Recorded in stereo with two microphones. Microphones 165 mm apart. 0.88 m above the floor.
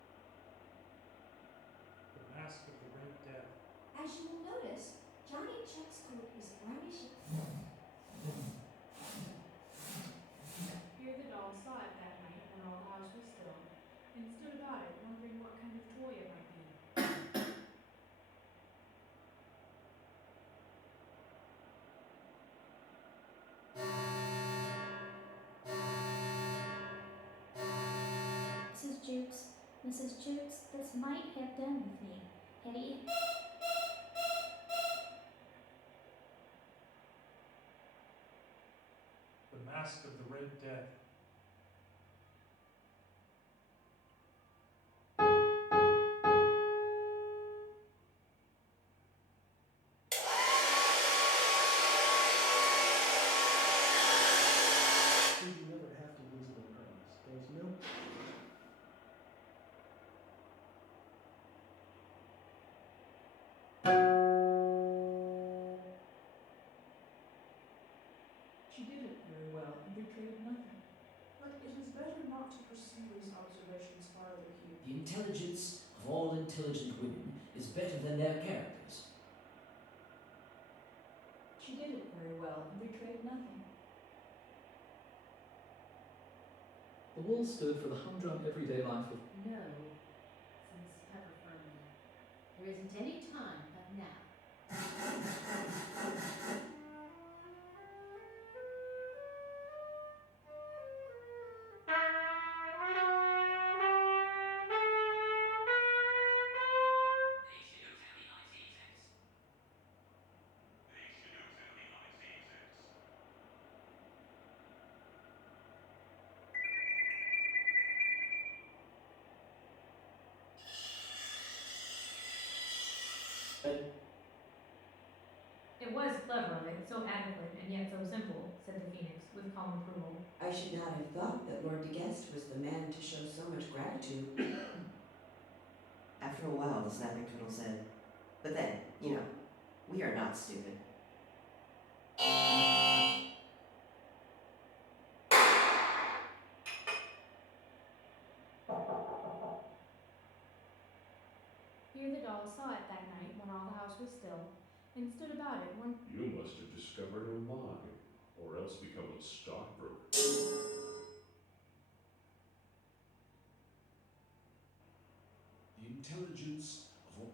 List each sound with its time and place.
2.1 s a man speaking: 60° right (ahead or behind), 0.5 m
3.9 s a woman speaking: 40° left (ahead or behind), 1.5 m
7.2 s a whoosh: 40° right (ahead or behind), 0.9 m
11.0 s a woman speaking: 65° right (ahead or behind), 1.0 m
17.0 s a cough: 30° right (ahead or behind), 0.6 m
23.7 s an alarm: 25° right (ahead or behind), 1.2 m
28.7 s a woman speaking: 30° left (ahead or behind), 0.7 m
33.1 s an alarm clock: 5° right (ahead or behind), 1.2 m
39.5 s a man speaking: 50° right (ahead or behind), 2.0 m
45.2 s a piano: 20° left (ahead or behind), 0.8 m
50.1 s a hair dryer: 5° left (ahead or behind), 0.7 m
55.4 s a man speaking: 20° right (ahead or behind), 0.5 m
57.8 s a zipper: 25° right (ahead or behind), 1.6 m
63.8 s a guitar: 40° left (ahead or behind), 1.1 m
68.7 s a woman speaking: 15° right (ahead or behind), 0.8 m
71.4 s a woman speaking: 45° right (ahead or behind), 1.8 m
74.8 s a man speaking: 45° left (ahead or behind), 1.1 m
81.6 s a woman speaking: 30° right (ahead or behind), 2.0 m
87.2 s a man speaking: 20° left (ahead or behind), 1.4 m
89.3 s a woman speaking: 50° left (ahead or behind), 1.4 m
94.7 s sawing: 20° right (ahead or behind), 0.8 m
96.7 s a flute: 10° left (ahead or behind), 0.6 m
101.9 s a trumpet: 40° left (ahead or behind), 0.8 m
107.4 s whispering: 10° right (ahead or behind), 1.7 m
110.9 s whispering: 50° left (ahead or behind), 0.8 m
116.5 s an alarm: 10° left (ahead or behind), 0.8 m
120.6 s cutlery clinking: 30° right (ahead or behind), 1.7 m
123.6 s hammering: 20° right (ahead or behind), 1.7 m
125.8 s a woman speaking: 25° left (ahead or behind), 0.9 m
130.4 s a woman speaking: 45° right (ahead or behind), 1.5 m
134.4 s a cough: 5° left (ahead or behind), 1.4 m
136.2 s a man speaking: centre (ahead or behind), 0.8 m
142.2 s a buzzer: 45° right (ahead or behind), 2.0 m
145.3 s a clap: 35° left (ahead or behind), 0.8 m
146.7 s a clink: 10° right (ahead or behind), 0.9 m
148.7 s knocking: 70° right (ahead or behind), 1.5 m
151.9 s a woman speaking: 25° left (ahead or behind), 0.5 m
156.1 s a man speaking: 30° left (ahead or behind), 1.0 m
160.1 s a chime: 30° left (ahead or behind), 0.8 m
165.8 s a man speaking: 45° left (ahead or behind), 0.7 m